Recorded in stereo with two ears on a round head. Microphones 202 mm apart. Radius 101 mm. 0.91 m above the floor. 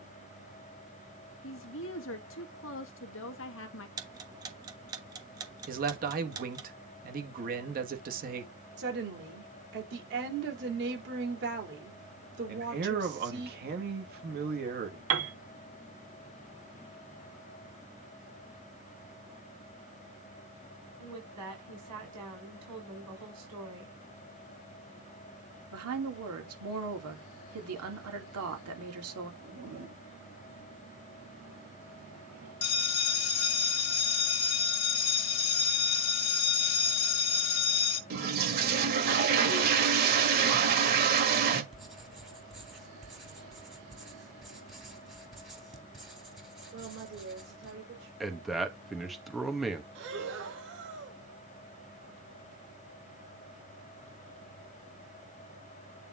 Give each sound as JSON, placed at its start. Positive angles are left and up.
{"t": 1.4, "sound": "a woman speaking", "side_deg": 60, "distance_m": 1.4}
{"t": 4.0, "sound": "ticking", "side_deg": -15, "distance_m": 1.2}
{"t": 5.7, "sound": "a man speaking", "side_deg": -40, "distance_m": 1.7}
{"t": 8.8, "sound": "a woman speaking", "side_deg": -50, "distance_m": 3.0}
{"t": 12.5, "sound": "a man speaking", "side_deg": -45, "distance_m": 1.9}
{"t": 15.1, "sound": "a piano", "side_deg": -75, "distance_m": 2.0}
{"t": 21.0, "sound": "a woman speaking", "side_deg": -80, "distance_m": 4.0}
{"t": 25.7, "sound": "a woman speaking", "side_deg": -75, "distance_m": 2.5}
{"t": 29.4, "sound": "a zipper", "side_deg": -50, "distance_m": 6.5}
{"t": 32.6, "sound": "a bell", "side_deg": 70, "distance_m": 1.7}
{"t": 38.1, "sound": "a toilet flushing", "side_deg": -45, "distance_m": 1.7}
{"t": 41.7, "sound": "writing", "side_deg": 0, "distance_m": 2.5}
{"t": 46.7, "sound": "a woman speaking", "side_deg": -50, "distance_m": 3.0}
{"t": 48.2, "sound": "a man speaking", "side_deg": 0, "distance_m": 1.4}
{"t": 50.0, "sound": "breathing", "side_deg": -55, "distance_m": 1.8}